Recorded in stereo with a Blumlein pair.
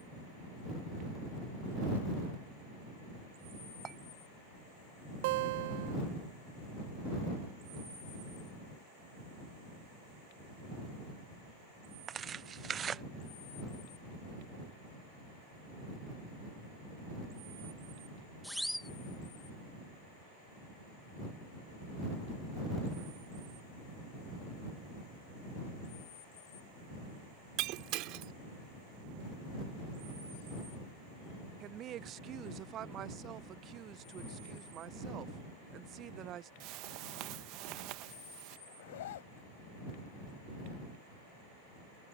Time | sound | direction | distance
3.9 | a clink | 25° right | ?
5.2 | a guitar | 50° right | ?
12.1 | tearing paper | 25° right | ?
18.4 | a siren | straight ahead | ?
27.6 | breaking glass | 40° right | ?
31.6 | a woman speaking | 30° right | ?
36.6 | a whoosh | 40° right | ?
38.7 | a zipper | 55° left | ?